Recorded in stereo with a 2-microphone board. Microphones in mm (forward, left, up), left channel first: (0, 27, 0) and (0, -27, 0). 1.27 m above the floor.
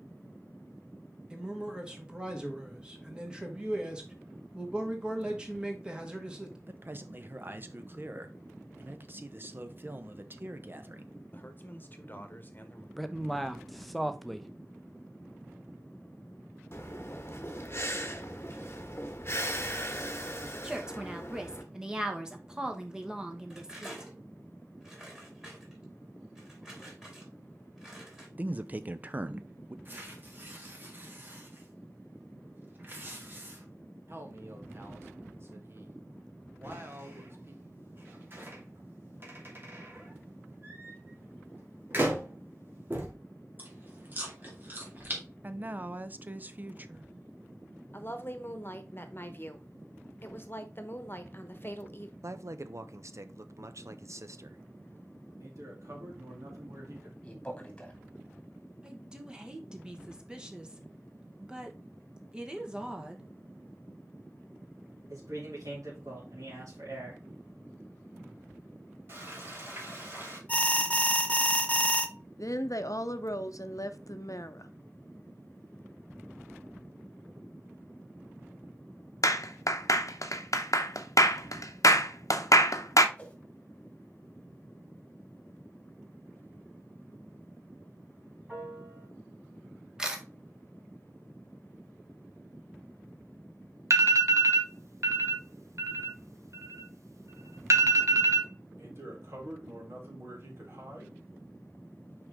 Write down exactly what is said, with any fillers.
A murmur of surprise arose, and then Trabue asked, "Will Beauregard let you make the hazardous..." But presently her eyes grew clearer, and I could see the slow film of a tear gathering. The herdsman's two daughters and their mother. Breton laughed softly. Jerks were now brisk, and the hours appallingly long in this heat. Things have taken a turn. Help me, O Paladin, said he. While And now as to his future. A lovely moonlight met my view. It was like the moonlight on the fatal eve. Five-legged walking stick looked much like his sister. Neither a cupboard nor nothing where he could... Hypocrita. I do hate to be suspicious, but it is odd. His breathing became difficult, and he asked for air. Then they all arose and left the Mara. Nor nothing where he could hide.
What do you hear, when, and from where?
1.3 s a man speaking: 15° right (ahead or behind), 1.8 m
6.7 s a man speaking: 40° right (ahead or behind), 0.9 m
11.3 s a man speaking: 35° left (ahead or behind), 1.2 m
13.0 s a man speaking: centre (ahead or behind), 0.8 m
16.7 s breathing: 45° left (ahead or behind), 1.1 m
20.6 s a woman speaking: 15° right (ahead or behind), 1.5 m
23.5 s cutlery clinking: 10° right (ahead or behind), 3 m
28.4 s a man speaking: 30° right (ahead or behind), 0.5 m
29.9 s tearing paper: 40° right (ahead or behind), 1.8 m
34.1 s a man speaking: 45° right (ahead or behind), 1.7 m
36.6 s a door slam: 40° right (ahead or behind), 2.5 m
43.6 s chewing: 35° right (ahead or behind), 2.5 m
45.4 s a woman speaking: 30° right (ahead or behind), 0.5 m
47.9 s a woman speaking: 40° left (ahead or behind), 1.1 m
52.2 s a man speaking: 60° right (ahead or behind), 0.7 m
55.4 s a man speaking: 65° right (ahead or behind), 3 m
57.2 s a man speaking: 20° left (ahead or behind), 2.5 m
58.8 s a woman speaking: 15° right (ahead or behind), 1.4 m
65.1 s a man speaking: 80° right, 3 m
69.1 s frying: 45° right (ahead or behind), 4.5 m
70.5 s an alarm: 25° left (ahead or behind), 0.6 m
72.4 s a woman speaking: 75° left (ahead or behind), 0.7 m
79.2 s a clap: 75° left (ahead or behind), 0.7 m
83.2 s a whoosh: 20° left (ahead or behind), 2.5 m
88.5 s a piano: 30° right (ahead or behind), 3 m
90.0 s a camera shutter: 15° right (ahead or behind), 1.5 m
93.9 s an alarm: 65° right (ahead or behind), 1.1 m
98.8 s a man speaking: 50° right (ahead or behind), 4 m